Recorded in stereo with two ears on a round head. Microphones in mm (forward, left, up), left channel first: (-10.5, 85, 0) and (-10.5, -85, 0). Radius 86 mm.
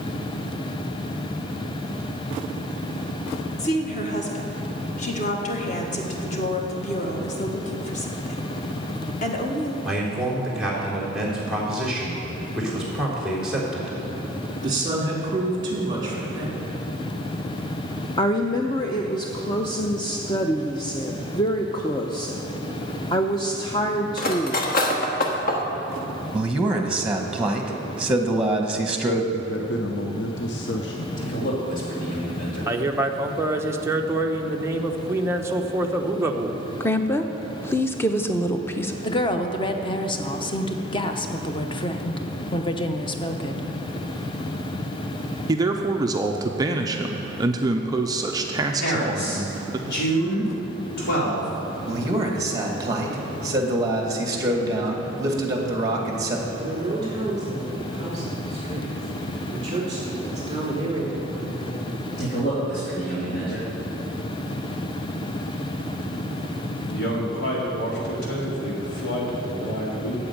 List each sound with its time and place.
3.6 s a woman speaking: 40° left (ahead or behind), 1.6 m
9.8 s a man speaking: 5° right (ahead or behind), 4 m
14.6 s a woman speaking: 25° right (ahead or behind), 3.5 m
18.2 s a woman speaking: 25° left (ahead or behind), 0.6 m
24.2 s cutlery clinking: 50° left (ahead or behind), 1.3 m
26.3 s a man speaking: 5° right (ahead or behind), 1.1 m
29.3 s a man speaking: 60° left (ahead or behind), 0.9 m
31.2 s a man speaking: 45° left (ahead or behind), 2.5 m
32.7 s a man speaking: 15° right (ahead or behind), 1.0 m
36.8 s a woman speaking: 10° left (ahead or behind), 0.7 m
39.0 s a woman speaking: 25° left (ahead or behind), 0.8 m
45.5 s a man speaking: 20° right (ahead or behind), 0.7 m
48.8 s a man speaking: 60° left (ahead or behind), 4.5 m
51.9 s a man speaking: 20° right (ahead or behind), 2 m
56.6 s a woman speaking: 25° right (ahead or behind), 4.5 m
62.2 s a man speaking: 50° left (ahead or behind), 3 m
66.9 s a man speaking: 65° left (ahead or behind), 4 m